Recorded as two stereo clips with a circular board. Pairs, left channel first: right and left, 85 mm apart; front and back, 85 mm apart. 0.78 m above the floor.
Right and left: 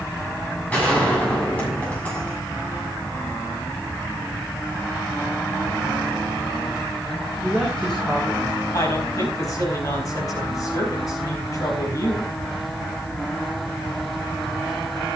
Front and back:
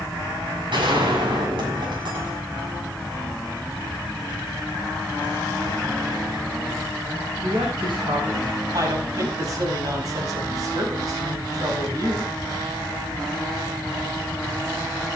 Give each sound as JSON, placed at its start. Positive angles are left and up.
{"t": 0.7, "sound": "a gunshot", "azimuth_deg": -165, "distance_m": 7.0}
{"t": 7.4, "sound": "a man speaking", "azimuth_deg": -175, "distance_m": 6.5}
{"t": 8.7, "sound": "a woman speaking", "azimuth_deg": -140, "distance_m": 4.5}